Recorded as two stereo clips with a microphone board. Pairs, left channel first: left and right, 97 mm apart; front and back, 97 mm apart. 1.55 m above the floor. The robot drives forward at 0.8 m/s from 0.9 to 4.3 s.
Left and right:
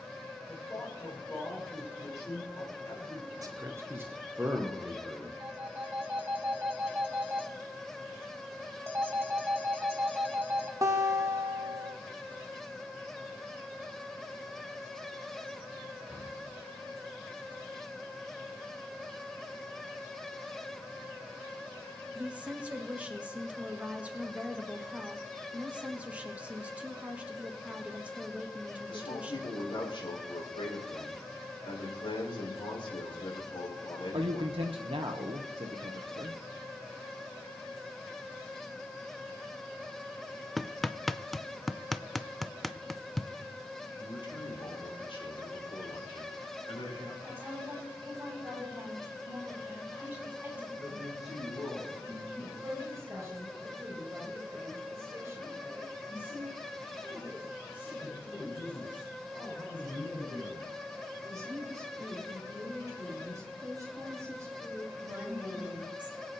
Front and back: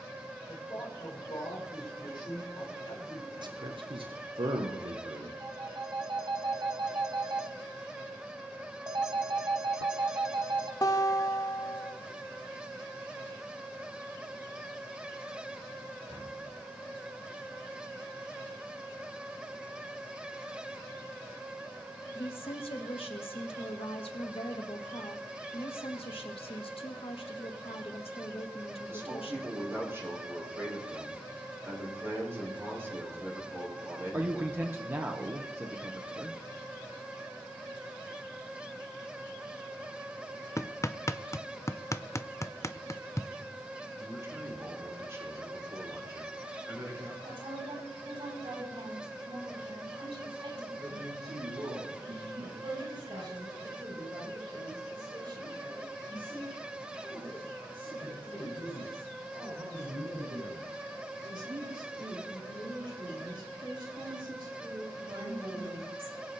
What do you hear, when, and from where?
0.5 s a man speaking: 30° left, 5.5 m; by 3.3 s 40° left, 4 m
3.4 s a man speaking: 140° right, 0.7 m; by 5.3 s 160° right, 1.4 m
5.4 s a phone ringing: 155° right, 1.4 m
10.8 s a guitar: 45° right, 1.2 m
16.1 s a cupboard door: 165° right, 5.5 m
22.1 s a woman speaking: 15° right, 1.9 m
28.9 s a man speaking: 115° left, 5.5 m
34.1 s a man speaking: 115° right, 1.0 m
40.6 s hammering: straight ahead, 0.5 m
44.0 s a man speaking: 120° left, 4 m
47.2 s a woman speaking: 160° right, 8 m
50.8 s a man speaking: 175° right, 9.5 m
52.6 s a woman speaking: 150° right, 7 m
56.1 s a man speaking: 155° left, 9.5 m
61.2 s a woman speaking: 145° right, 5.5 m
65.0 s a woman speaking: 170° right, 7 m